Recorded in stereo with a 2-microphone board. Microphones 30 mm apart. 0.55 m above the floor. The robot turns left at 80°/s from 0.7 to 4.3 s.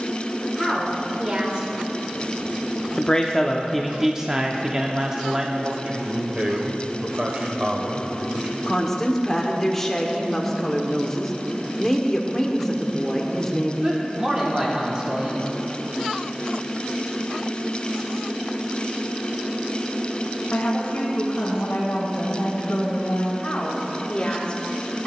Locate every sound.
0.6 s a woman speaking: 15° left, 1.5 m; by 1.7 s 60° right, 1.5 m
3.0 s a man speaking: 65° left, 0.7 m; by 5.8 s 40° right, 0.7 m
5.8 s a man speaking: 35° right (ahead or behind), 1.9 m
8.7 s a woman speaking: 10° left (ahead or behind), 1.4 m
13.8 s a man speaking: 25° right (ahead or behind), 1.6 m
20.5 s a woman speaking: 75° left (ahead or behind), 2 m
23.4 s a woman speaking: 35° left (ahead or behind), 1.2 m